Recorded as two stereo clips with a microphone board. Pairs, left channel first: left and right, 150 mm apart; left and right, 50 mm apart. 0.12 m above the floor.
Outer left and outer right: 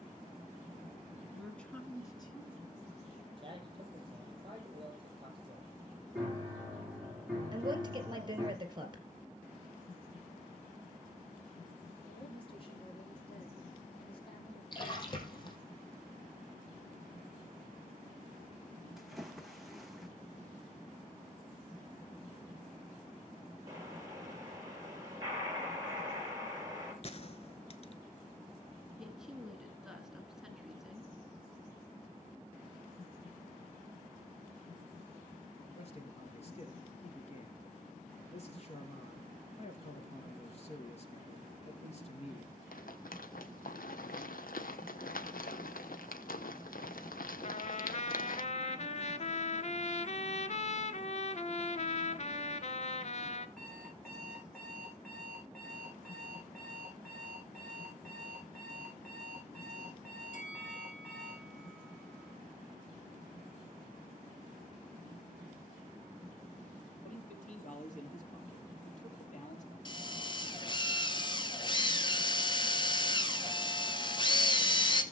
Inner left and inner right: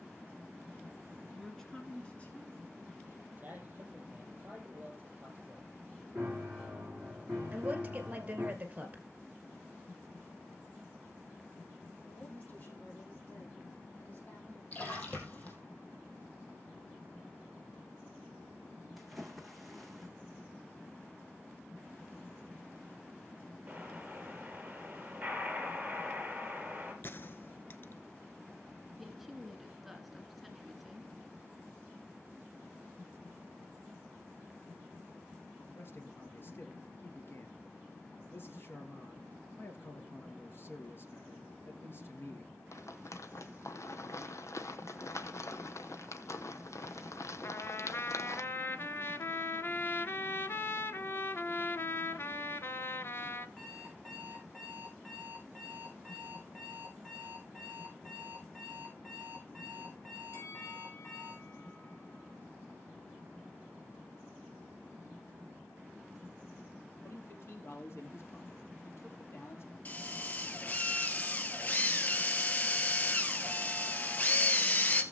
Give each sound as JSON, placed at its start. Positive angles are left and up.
{"t": 1.3, "sound": "a woman speaking", "side_deg": 0, "distance_m": 1.9}
{"t": 3.4, "sound": "a man speaking", "side_deg": -30, "distance_m": 6.5}
{"t": 6.2, "sound": "a piano", "side_deg": -10, "distance_m": 4.0}
{"t": 7.5, "sound": "a woman speaking", "side_deg": -30, "distance_m": 2.0}
{"t": 12.1, "sound": "a woman speaking", "side_deg": 35, "distance_m": 4.5}
{"t": 14.7, "sound": "a splash", "side_deg": 30, "distance_m": 2.5}
{"t": 19.0, "sound": "a splash", "side_deg": 0, "distance_m": 1.3}
{"t": 23.7, "sound": "an explosion", "side_deg": -20, "distance_m": 3.0}
{"t": 27.0, "sound": "a gunshot", "side_deg": 45, "distance_m": 0.7}
{"t": 29.0, "sound": "a woman speaking", "side_deg": -5, "distance_m": 1.3}
{"t": 35.8, "sound": "a man speaking", "side_deg": 45, "distance_m": 2.0}
{"t": 42.7, "sound": "a rattle", "side_deg": 75, "distance_m": 0.7}
{"t": 47.4, "sound": "a trumpet", "side_deg": 50, "distance_m": 0.7}
{"t": 53.6, "sound": "an alarm clock", "side_deg": 5, "distance_m": 7.0}
{"t": 60.3, "sound": "a bell", "side_deg": 60, "distance_m": 3.0}
{"t": 67.0, "sound": "a man speaking", "side_deg": 55, "distance_m": 3.5}
{"t": 69.8, "sound": "a drill", "side_deg": 30, "distance_m": 1.0}